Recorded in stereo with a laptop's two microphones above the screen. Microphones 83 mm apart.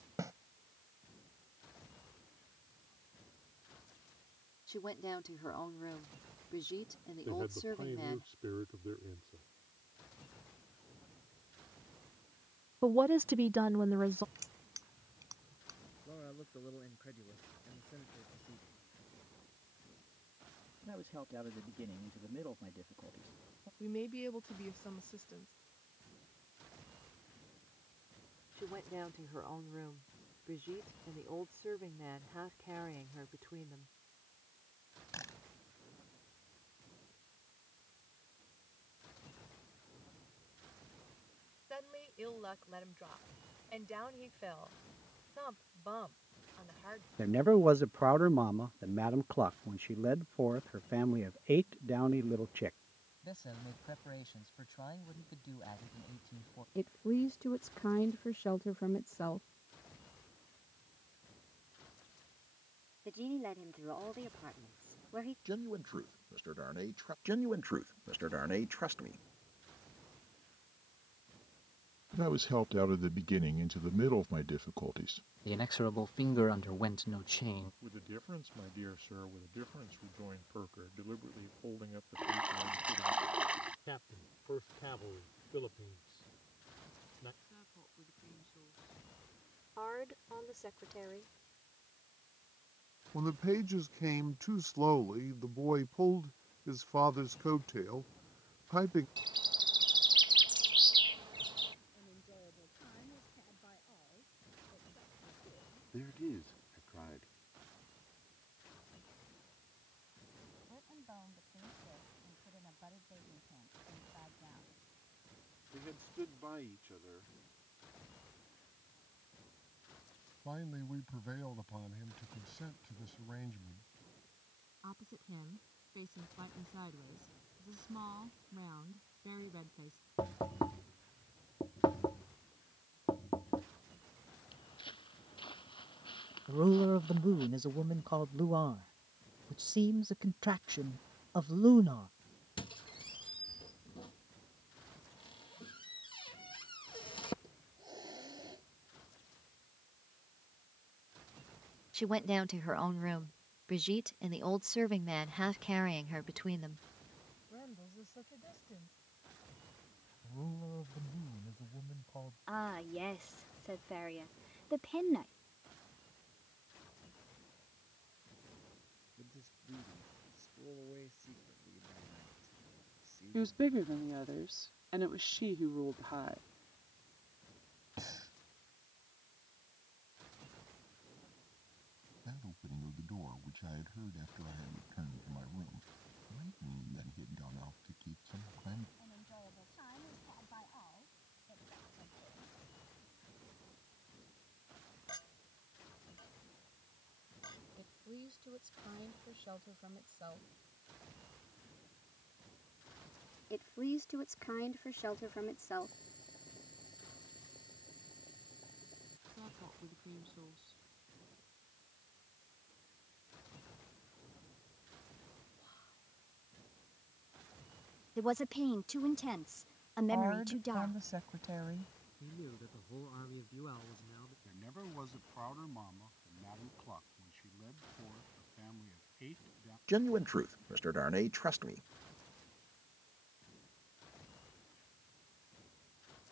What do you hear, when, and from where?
0.2 s a snare drum: 40° right (ahead or behind)
4.7 s a woman speaking: 55° left (ahead or behind)
7.2 s a man speaking: 80° right
12.8 s a woman speaking: 25° right (ahead or behind)
14.3 s crushing: 40° right (ahead or behind)
16.1 s a man speaking: 15° left (ahead or behind)
20.8 s a man speaking: 30° right (ahead or behind)
23.8 s a woman speaking: 15° left (ahead or behind)
28.5 s a woman speaking: 30° right (ahead or behind)
35.1 s a camera shutter: 40° left (ahead or behind)
41.7 s a woman speaking: 5° right (ahead or behind)
47.2 s a man speaking: 30° right (ahead or behind)
53.2 s a man speaking: 60° left (ahead or behind)
56.8 s a woman speaking: 35° left (ahead or behind)
63.0 s a woman speaking: 25° right (ahead or behind)
65.5 s a man speaking: 60° right (ahead or behind)
67.2 s a man speaking: 30° right (ahead or behind)
72.1 s a man speaking: 65° right (ahead or behind)
75.5 s a man speaking: 60° left (ahead or behind)
77.8 s a man speaking: 65° right (ahead or behind)
82.2 s a splash: 15° right (ahead or behind)
83.9 s a man speaking: 60° left (ahead or behind)
87.4 s a woman speaking: 15° left (ahead or behind)
89.8 s a woman speaking: centre (ahead or behind)
93.1 s a man speaking: 40° right (ahead or behind)
99.2 s a bird: 65° right (ahead or behind)
101.9 s a woman speaking: 50° left (ahead or behind)
105.9 s a man speaking: 20° left (ahead or behind)
110.7 s a woman speaking: 15° right (ahead or behind)
115.7 s a man speaking: 25° right (ahead or behind)
120.5 s a man speaking: centre (ahead or behind)
124.8 s a woman speaking: 60° right (ahead or behind)
130.2 s knocking: 70° left (ahead or behind)
134.5 s footsteps: 85° left; by 137.5 s 75° left (ahead or behind)
136.5 s a man speaking: 60° right (ahead or behind)
142.6 s a squeak: 80° left
147.4 s a hiss: 55° right (ahead or behind)
151.9 s a woman speaking: 10° right (ahead or behind)
157.5 s a woman speaking: 35° left (ahead or behind)
160.2 s a man speaking: 25° left (ahead or behind)
162.5 s a woman speaking: centre (ahead or behind)
169.2 s a man speaking: 40° right (ahead or behind)
173.3 s a woman speaking: 65° right (ahead or behind)
178.0 s breathing: 45° right (ahead or behind)
182.2 s a man speaking: 65° right (ahead or behind)
189.0 s a woman speaking: 60° left (ahead or behind)
195.1 s a clink: 65° left (ahead or behind)
197.8 s a woman speaking: 75° right (ahead or behind)
203.5 s a woman speaking: 35° left (ahead or behind)
205.8 s boiling: 65° left (ahead or behind)
209.3 s a woman speaking: 80° right
215.6 s whispering: 50° left (ahead or behind)
218.2 s a woman speaking: 5° left (ahead or behind)
220.1 s a woman speaking: 40° right (ahead or behind)
222.2 s a man speaking: 65° left (ahead or behind)
224.4 s a man speaking: centre (ahead or behind)
229.9 s a man speaking: 40° right (ahead or behind)